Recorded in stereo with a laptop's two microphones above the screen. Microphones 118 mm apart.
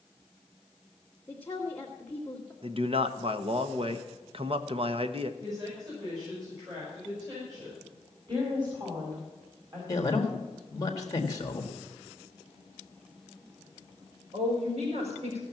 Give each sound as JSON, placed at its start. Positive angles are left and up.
{"t": 1.3, "sound": "a woman speaking", "side_deg": 10, "distance_m": 1.9}
{"t": 2.6, "sound": "a man speaking", "side_deg": -55, "distance_m": 1.0}
{"t": 5.4, "sound": "a woman speaking", "side_deg": -35, "distance_m": 7.0}
{"t": 8.3, "sound": "a woman speaking", "side_deg": -40, "distance_m": 5.0}
{"t": 9.9, "sound": "a man speaking", "side_deg": 30, "distance_m": 1.5}
{"t": 14.3, "sound": "a woman speaking", "side_deg": -65, "distance_m": 4.5}